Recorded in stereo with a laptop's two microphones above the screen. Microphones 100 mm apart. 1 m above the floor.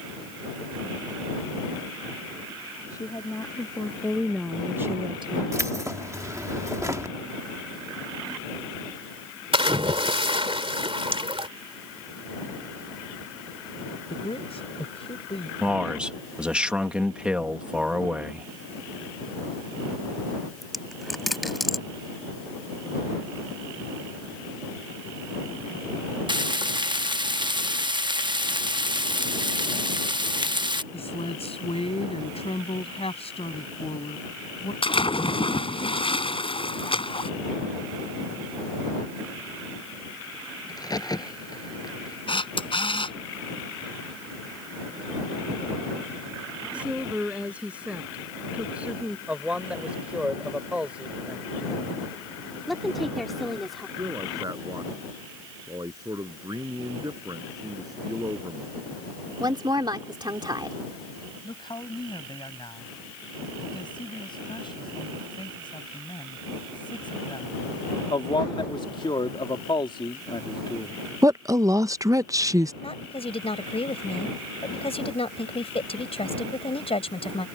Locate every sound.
2.9 s a woman speaking: 40° left (ahead or behind); by 5.6 s 65° right (ahead or behind)
5.5 s keys jangling: 30° right (ahead or behind)
9.5 s a splash: 65° right (ahead or behind)
14.1 s a man speaking: 80° left
15.6 s a man speaking: 10° right (ahead or behind)
20.6 s a dropped coin: centre (ahead or behind)
26.3 s frying: 50° right (ahead or behind)
30.9 s a woman speaking: 75° left (ahead or behind)
34.8 s a splash: 65° left (ahead or behind)
40.7 s a crack: 40° left (ahead or behind)
42.3 s a camera shutter: 55° left (ahead or behind)
46.7 s a woman speaking: 15° right (ahead or behind)
49.3 s a man speaking: 10° right (ahead or behind)
52.7 s a woman speaking: centre (ahead or behind)
54.0 s a man speaking: 40° right (ahead or behind)
59.4 s a woman speaking: 45° right (ahead or behind)
61.4 s a man speaking: 50° left (ahead or behind)
68.1 s a man speaking: 55° left (ahead or behind)
71.2 s a woman speaking: 35° right (ahead or behind)
72.8 s a woman speaking: 75° left (ahead or behind)